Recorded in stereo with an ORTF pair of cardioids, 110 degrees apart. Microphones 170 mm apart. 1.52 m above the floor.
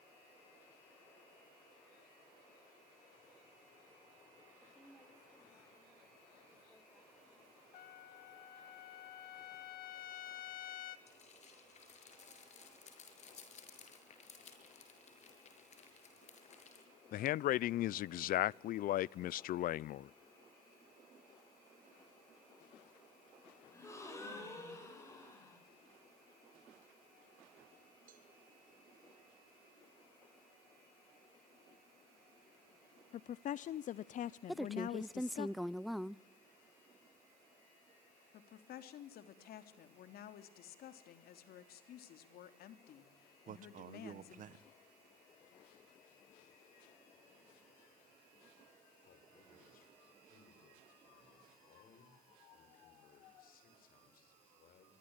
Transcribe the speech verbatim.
The handwriting is exactly like Mister Langmore. Her professions of attachment were now he has been seen going alone. Her professions of attachment were now as disgusting as her excuses were empty. What are your plans?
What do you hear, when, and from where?
4.6 s a woman speaking: straight ahead, 4 m; by 7.6 s 10° left, 5.5 m
7.7 s a trumpet: 60° left, 3 m
11.1 s frying: 40° left, 7 m
17.1 s a man speaking: 60° left, 0.5 m
23.7 s a gasp: 15° left, 8 m
28.1 s a cowbell: 55° right, 4 m
33.1 s a woman speaking: 50° left, 0.7 m
34.5 s a woman speaking: straight ahead, 0.6 m
38.3 s a woman speaking: 65° left, 3 m
43.5 s a man speaking: 50° right, 1.4 m
49.0 s a man speaking: 55° left, 7.5 m